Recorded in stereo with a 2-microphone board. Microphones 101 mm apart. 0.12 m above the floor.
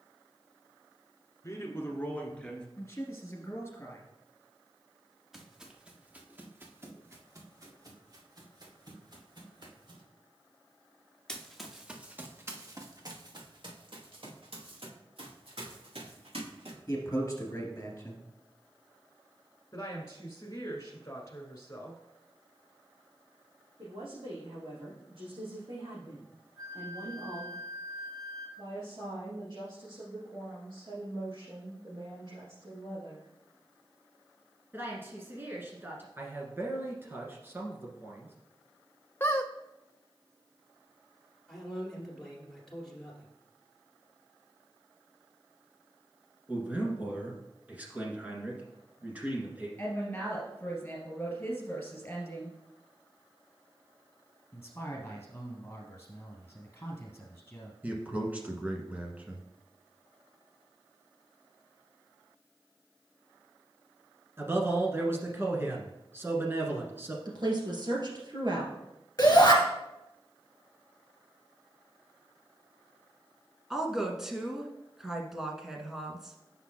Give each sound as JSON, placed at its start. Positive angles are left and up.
{"t": 1.4, "sound": "a man speaking", "side_deg": 30, "distance_m": 1.3}
{"t": 2.8, "sound": "a man speaking", "side_deg": 25, "distance_m": 2.0}
{"t": 5.3, "sound": "footsteps", "side_deg": 0, "distance_m": 1.6}
{"t": 11.3, "sound": "running footsteps", "side_deg": 5, "distance_m": 1.6}
{"t": 16.9, "sound": "a man speaking", "side_deg": 25, "distance_m": 2.0}
{"t": 19.7, "sound": "a woman speaking", "side_deg": 30, "distance_m": 1.4}
{"t": 23.8, "sound": "a woman speaking", "side_deg": -70, "distance_m": 4.0}
{"t": 26.6, "sound": "a flute", "side_deg": -40, "distance_m": 2.5}
{"t": 28.6, "sound": "a woman speaking", "side_deg": -55, "distance_m": 3.0}
{"t": 34.7, "sound": "a woman speaking", "side_deg": -25, "distance_m": 1.6}
{"t": 36.2, "sound": "a man speaking", "side_deg": -25, "distance_m": 1.5}
{"t": 39.2, "sound": "a squeak", "side_deg": 25, "distance_m": 0.7}
{"t": 41.5, "sound": "a man speaking", "side_deg": 5, "distance_m": 2.0}
{"t": 46.5, "sound": "a man speaking", "side_deg": -15, "distance_m": 1.9}
{"t": 49.8, "sound": "a woman speaking", "side_deg": 20, "distance_m": 2.5}
{"t": 54.5, "sound": "a man speaking", "side_deg": 20, "distance_m": 2.5}
{"t": 57.8, "sound": "a man speaking", "side_deg": -15, "distance_m": 1.2}
{"t": 64.4, "sound": "a man speaking", "side_deg": -25, "distance_m": 1.4}
{"t": 67.2, "sound": "a woman speaking", "side_deg": -50, "distance_m": 2.0}
{"t": 69.2, "sound": "a shout", "side_deg": 40, "distance_m": 1.4}
{"t": 73.7, "sound": "a woman speaking", "side_deg": -5, "distance_m": 1.1}